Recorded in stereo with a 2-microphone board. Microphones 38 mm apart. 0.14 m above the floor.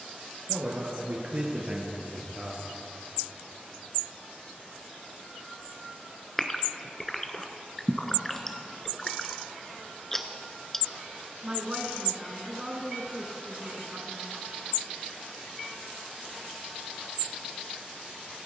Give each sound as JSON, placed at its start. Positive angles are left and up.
{"t": 0.5, "sound": "a man speaking", "side_deg": -55, "distance_m": 2.5}
{"t": 6.4, "sound": "a gasp", "side_deg": 10, "distance_m": 0.9}
{"t": 11.4, "sound": "a woman speaking", "side_deg": -25, "distance_m": 1.5}